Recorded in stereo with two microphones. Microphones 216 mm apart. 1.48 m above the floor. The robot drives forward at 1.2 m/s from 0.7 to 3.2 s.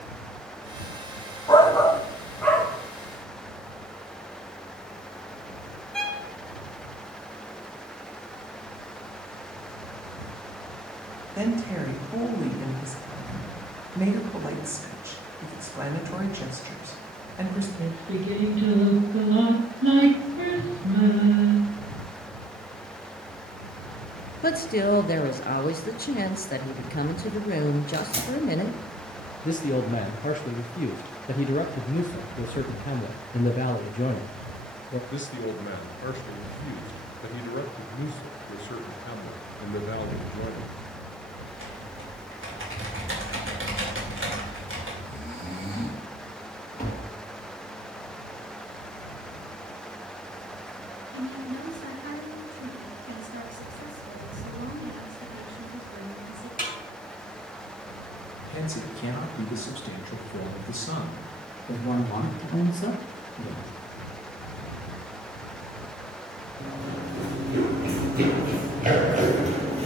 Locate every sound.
1.5 s a shout: 20° left (ahead or behind), 0.6 m; by 2.8 s 5° left (ahead or behind), 2 m
5.9 s a violin: 5° left (ahead or behind), 1.5 m
11.3 s a woman speaking: 10° right (ahead or behind), 2 m
17.8 s singing: 75° right (ahead or behind), 2.5 m
24.4 s a woman speaking: 45° left (ahead or behind), 0.8 m
27.9 s tearing paper: 30° right (ahead or behind), 1.9 m
29.4 s a man speaking: 40° left (ahead or behind), 0.5 m
35.1 s a man speaking: 60° left (ahead or behind), 0.9 m
41.5 s typing on a keyboard: 70° right (ahead or behind), 2.5 m
45.0 s snoring: 30° right (ahead or behind), 5.5 m
46.8 s tapping: 35° left (ahead or behind), 2 m
51.1 s a woman speaking: 65° right (ahead or behind), 2 m
56.6 s a snare drum: 40° left (ahead or behind), 3 m
58.5 s a man speaking: 75° left (ahead or behind), 1.9 m
61.7 s a man speaking: 35° left (ahead or behind), 2.0 m
66.6 s running footsteps: 60° right (ahead or behind), 2.5 m; by 69.9 s 30° right (ahead or behind), 2.5 m